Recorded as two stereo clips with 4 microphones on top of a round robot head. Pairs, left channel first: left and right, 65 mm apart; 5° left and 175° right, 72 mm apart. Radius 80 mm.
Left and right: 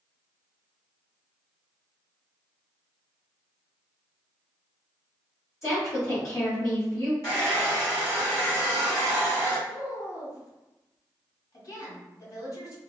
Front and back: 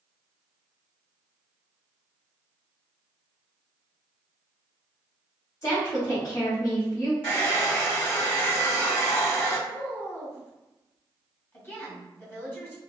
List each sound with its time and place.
5.6 s a woman speaking: 50° left, 1.9 m
7.2 s a hair dryer: 60° left, 1.9 m
9.7 s a woman speaking: 65° left, 2.0 m